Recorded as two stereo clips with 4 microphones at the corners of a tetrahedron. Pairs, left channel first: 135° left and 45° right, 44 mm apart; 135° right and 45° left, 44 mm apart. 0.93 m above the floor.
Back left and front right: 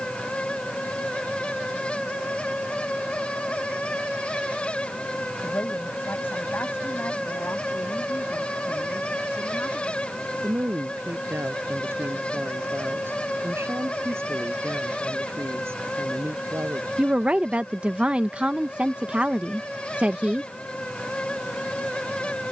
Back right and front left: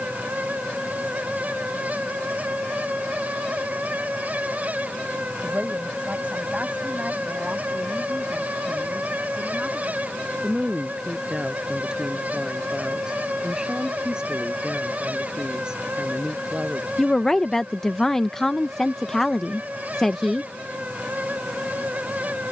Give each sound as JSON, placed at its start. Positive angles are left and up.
{"t": 5.4, "sound": "a woman speaking", "azimuth_deg": 100}
{"t": 10.4, "sound": "a woman speaking", "azimuth_deg": -25}
{"t": 17.0, "sound": "a woman speaking", "azimuth_deg": -65}